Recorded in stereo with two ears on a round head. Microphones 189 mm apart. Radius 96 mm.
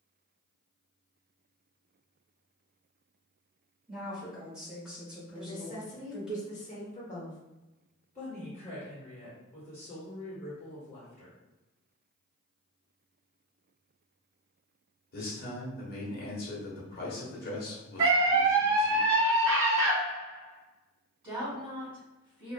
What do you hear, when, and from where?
3.9 s a woman speaking: 5° right (ahead or behind), 1.0 m
5.3 s a woman speaking: 35° left (ahead or behind), 1.1 m
8.2 s a woman speaking: 15° left (ahead or behind), 1.3 m
15.1 s a man speaking: 45° left (ahead or behind), 1.2 m
18.0 s a scream: 25° right (ahead or behind), 1.9 m
21.2 s a woman speaking: 15° right (ahead or behind), 1.8 m